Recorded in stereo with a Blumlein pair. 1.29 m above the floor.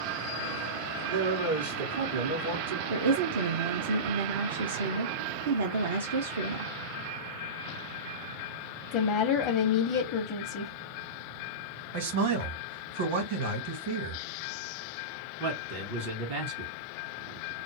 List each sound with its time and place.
1.1 s a man speaking: 65° right, 0.9 m
2.9 s a woman speaking: 60° right, 0.6 m
8.9 s a woman speaking: 40° left, 0.7 m
11.9 s a man speaking: 55° right, 1.2 m
15.4 s a man speaking: 45° right, 1.1 m